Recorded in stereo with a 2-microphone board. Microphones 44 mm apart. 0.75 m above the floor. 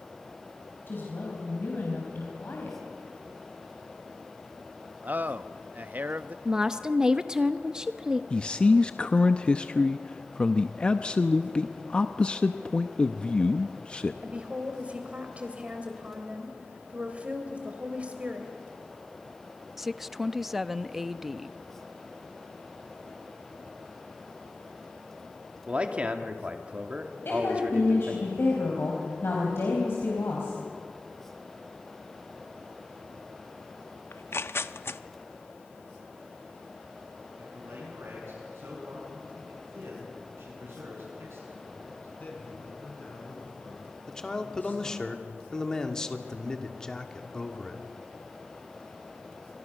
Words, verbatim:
Just well he knew enough to acquire something. Oh, a hair of the... Marston may return when she pleases. He sees current history from the absolutely opposite point of view, Sid. And behold, as he clapped his hands upon them, they were filled with the Holy Spirit. six twenty-seven A D. Well, I can, replied Clover, always ready to defend. Favorable, not a day must be lost. The child put on the shirt, and the man slipped the knitted jacket over it.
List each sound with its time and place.
0.9 s a woman speaking: 55° left (ahead or behind), 4.5 m
5.0 s a man speaking: 45° right (ahead or behind), 0.7 m
6.5 s a woman speaking: 20° right (ahead or behind), 0.7 m
8.3 s a man speaking: 25° left (ahead or behind), 0.7 m
14.2 s a woman speaking: 30° right (ahead or behind), 3 m
19.8 s a woman speaking: 5° right (ahead or behind), 0.6 m
25.7 s a man speaking: 30° right (ahead or behind), 1.8 m
27.2 s a woman speaking: 60° left (ahead or behind), 4 m
34.1 s tearing paper: 65° left (ahead or behind), 0.6 m
37.4 s a man speaking: 70° right (ahead or behind), 8.5 m
42.2 s a man speaking: 45° left (ahead or behind), 7 m
44.1 s a man speaking: 10° left (ahead or behind), 1.8 m